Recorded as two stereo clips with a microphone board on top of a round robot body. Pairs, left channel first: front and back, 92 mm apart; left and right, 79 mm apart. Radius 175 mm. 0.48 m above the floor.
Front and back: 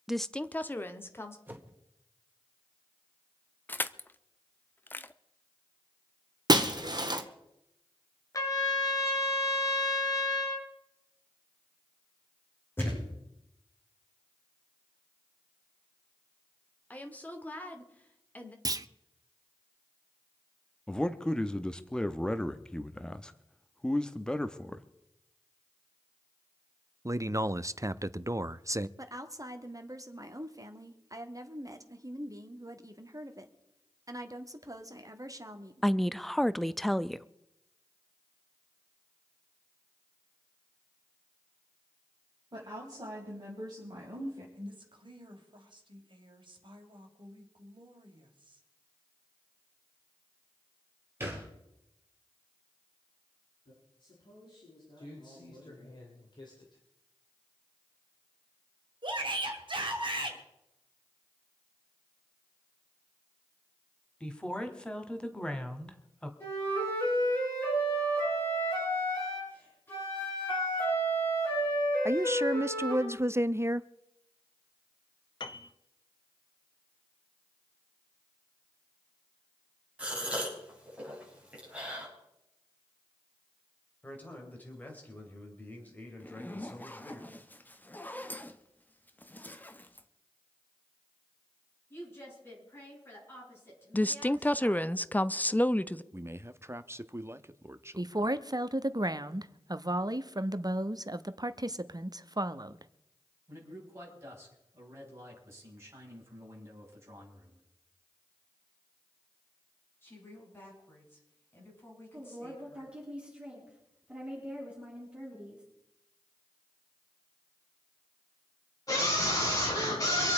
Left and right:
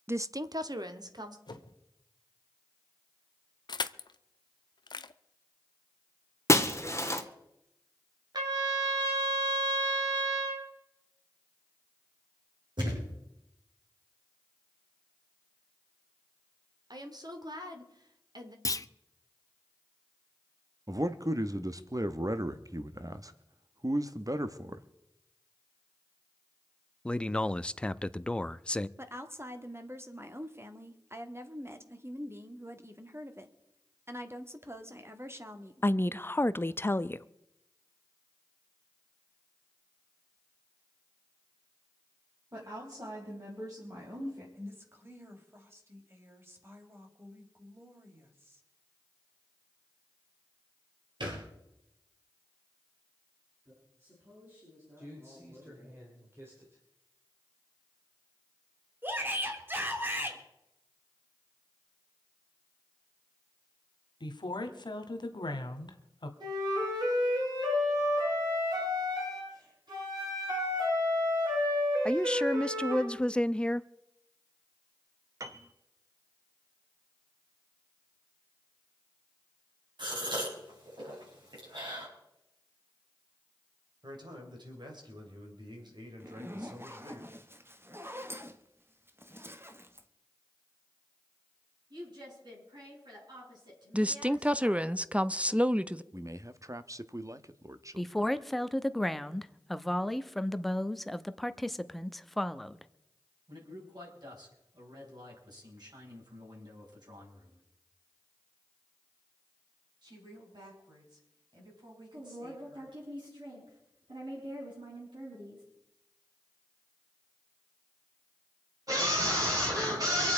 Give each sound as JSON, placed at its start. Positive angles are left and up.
{"t": 0.1, "sound": "a woman speaking", "azimuth_deg": -100, "distance_m": 0.7}
{"t": 1.5, "sound": "a whoosh", "azimuth_deg": 110, "distance_m": 1.6}
{"t": 3.7, "sound": "crushing", "azimuth_deg": 70, "distance_m": 0.7}
{"t": 6.5, "sound": "breaking glass", "azimuth_deg": 140, "distance_m": 1.4}
{"t": 8.3, "sound": "a trumpet", "azimuth_deg": -55, "distance_m": 2.5}
{"t": 12.8, "sound": "a thud", "azimuth_deg": -70, "distance_m": 7.5}
{"t": 16.9, "sound": "a woman speaking", "azimuth_deg": -70, "distance_m": 2.5}
{"t": 18.6, "sound": "a clunk", "azimuth_deg": 130, "distance_m": 0.7}
{"t": 20.9, "sound": "a man speaking", "azimuth_deg": -80, "distance_m": 1.0}
{"t": 27.1, "sound": "a man speaking", "azimuth_deg": 160, "distance_m": 0.7}
{"t": 29.0, "sound": "a woman speaking", "azimuth_deg": -140, "distance_m": 1.7}
{"t": 35.8, "sound": "a woman speaking", "azimuth_deg": 85, "distance_m": 0.7}
{"t": 42.5, "sound": "a woman speaking", "azimuth_deg": -135, "distance_m": 3.5}
{"t": 44.5, "sound": "a woman speaking", "azimuth_deg": -150, "distance_m": 3.0}
{"t": 51.2, "sound": "a thud", "azimuth_deg": -115, "distance_m": 4.0}
{"t": 53.6, "sound": "a man speaking", "azimuth_deg": -30, "distance_m": 7.5}
{"t": 55.0, "sound": "a man speaking", "azimuth_deg": -35, "distance_m": 2.5}
{"t": 59.0, "sound": "a shout", "azimuth_deg": -155, "distance_m": 3.0}
{"t": 64.2, "sound": "a woman speaking", "azimuth_deg": 80, "distance_m": 1.8}
{"t": 66.4, "sound": "a flute", "azimuth_deg": -65, "distance_m": 8.5}
{"t": 72.0, "sound": "a woman speaking", "azimuth_deg": 155, "distance_m": 0.7}
{"t": 75.4, "sound": "a piano", "azimuth_deg": -40, "distance_m": 0.6}
{"t": 80.0, "sound": "a gasp", "azimuth_deg": -105, "distance_m": 6.0}
{"t": 84.0, "sound": "a man speaking", "azimuth_deg": -75, "distance_m": 3.0}
{"t": 86.2, "sound": "a zipper", "azimuth_deg": -60, "distance_m": 1.3}
{"t": 91.9, "sound": "a woman speaking", "azimuth_deg": -65, "distance_m": 7.5}
{"t": 93.9, "sound": "a woman speaking", "azimuth_deg": -45, "distance_m": 0.7}
{"t": 96.1, "sound": "a man speaking", "azimuth_deg": -125, "distance_m": 1.0}
{"t": 98.0, "sound": "a woman speaking", "azimuth_deg": 175, "distance_m": 1.0}
{"t": 103.5, "sound": "a man speaking", "azimuth_deg": -120, "distance_m": 5.5}
{"t": 110.0, "sound": "a woman speaking", "azimuth_deg": -65, "distance_m": 6.5}
{"t": 112.1, "sound": "a woman speaking", "azimuth_deg": -105, "distance_m": 6.5}
{"t": 118.9, "sound": "a scream", "azimuth_deg": -50, "distance_m": 8.0}